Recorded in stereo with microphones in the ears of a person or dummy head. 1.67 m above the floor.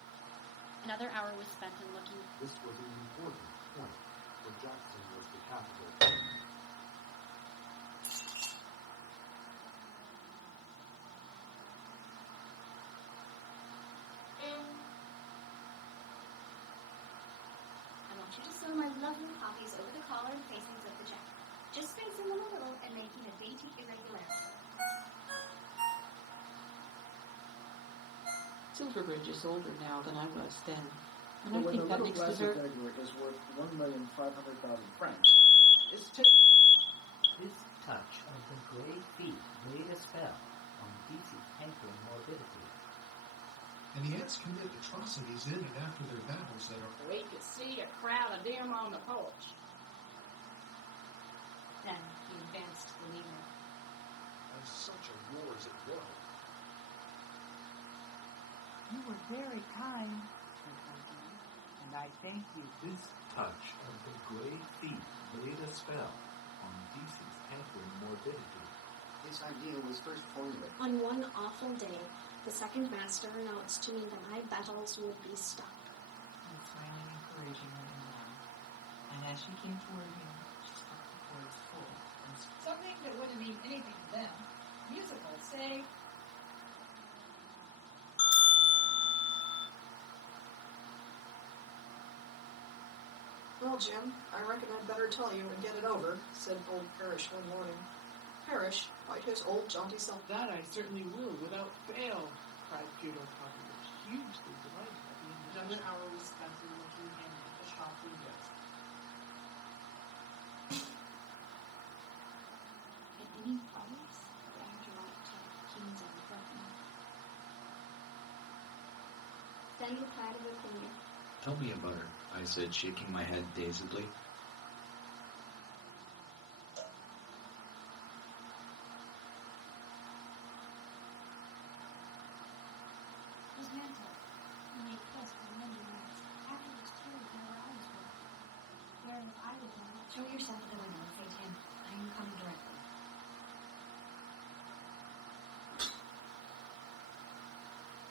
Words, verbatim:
Another hour was spent in looking... This was an important point, for Jackson was the capital. I want you to sew my lovely poppies over the collar and facings of the jacket, just spacing them a little and making a dainty irregularity. Silverbridge is older now than I was then, and well, I think that makes dessert... When the little glass of is worth one million five hundred thousand francs, this, t- this touch of the grey feet laid a spell on Dece's hankering morbidity. And the ants commit atrocities in and after their battles that are... We could see a crowd of them on the porch. Then he advanced to the leader. And such a war as it was. You were very kind, and I thank you. This touch of the grey feet laid a spell on Dece's hankering morbidity. This idea was first formulated. On one awful day, the second master announced to me that my battles would be stopped. And smiling encouragingly in them, and as she came toward him, she struck the chords full. And something that wouldn't mean anything to them. Musical, say... Well, Jim, I reckon I'd better tell you and get it over, said old Parrish one morning. Parrish, like his old jaunty self. That I certainly will, without fail, cried Fyodor Pavlovich, hugely delighted at the invitation. Another hour was spent in looking in at the shop windows. At any price, the afterlife to Kings and Button. Send the pride of opinion. Tell me about her, I said, shaking my head dazedly. His mantle, made pressed for many nights, after his tears in her eyes were, wherein if I would not throw yourself at the window, Phaeton, I am coming directly.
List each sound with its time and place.
0.8 s a woman speaking: 10° left (ahead or behind), 0.6 m
2.4 s a man speaking: 75° left (ahead or behind), 2 m
6.0 s a piano: 60° right (ahead or behind), 0.7 m
8.0 s a clink: 15° right (ahead or behind), 0.7 m
14.4 s a violin: 55° left (ahead or behind), 1.7 m
18.1 s a woman speaking: 50° right (ahead or behind), 1.5 m
24.3 s a ringtone: 30° right (ahead or behind), 1.3 m
28.7 s a woman speaking: 25° right (ahead or behind), 0.8 m
31.5 s a man speaking: 50° left (ahead or behind), 1.2 m
35.2 s a fire alarm: 50° left (ahead or behind), 0.5 m
37.4 s a man speaking: 55° left (ahead or behind), 1.1 m
43.9 s a man speaking: 45° right (ahead or behind), 2.5 m
47.0 s a woman speaking: 50° right (ahead or behind), 0.9 m
51.8 s a woman speaking: 50° left (ahead or behind), 1.3 m
54.5 s a man speaking: 80° right, 0.8 m
58.9 s a woman speaking: 15° left (ahead or behind), 0.5 m
62.8 s a man speaking: 60° left (ahead or behind), 1.3 m
69.2 s a man speaking: 20° right (ahead or behind), 0.9 m
70.8 s a woman speaking: 55° right (ahead or behind), 1.2 m
76.4 s a woman speaking: 80° left, 1.9 m
82.6 s a woman speaking: 40° right (ahead or behind), 2 m
88.2 s a bell: 70° left (ahead or behind), 1.1 m
93.6 s a woman speaking: 60° right (ahead or behind), 1.4 m
100.3 s a woman speaking: 30° right (ahead or behind), 1.3 m
105.5 s a woman speaking: 75° right (ahead or behind), 2 m
110.7 s a snare drum: 85° right, 1.3 m
113.2 s a woman speaking: 30° right (ahead or behind), 1.3 m
119.7 s a woman speaking: 35° left (ahead or behind), 1.2 m
121.4 s a man speaking: 70° left (ahead or behind), 1.3 m
126.8 s a cowbell: 75° right (ahead or behind), 1.8 m
133.5 s a woman speaking: 80° left, 2.5 m
140.1 s a woman speaking: 40° right (ahead or behind), 2 m
145.7 s a whoosh: 60° right (ahead or behind), 1.8 m